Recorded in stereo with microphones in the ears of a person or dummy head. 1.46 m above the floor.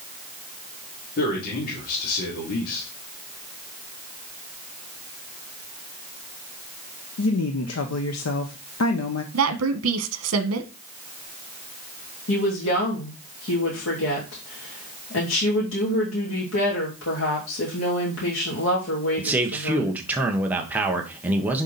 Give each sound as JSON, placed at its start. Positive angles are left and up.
{"t": 1.2, "sound": "a man speaking", "side_deg": 55, "distance_m": 3.0}
{"t": 7.2, "sound": "a woman speaking", "side_deg": 80, "distance_m": 0.9}
{"t": 9.3, "sound": "a woman speaking", "side_deg": -80, "distance_m": 1.6}
{"t": 12.3, "sound": "a woman speaking", "side_deg": 85, "distance_m": 3.0}
{"t": 19.2, "sound": "a man speaking", "side_deg": -15, "distance_m": 1.2}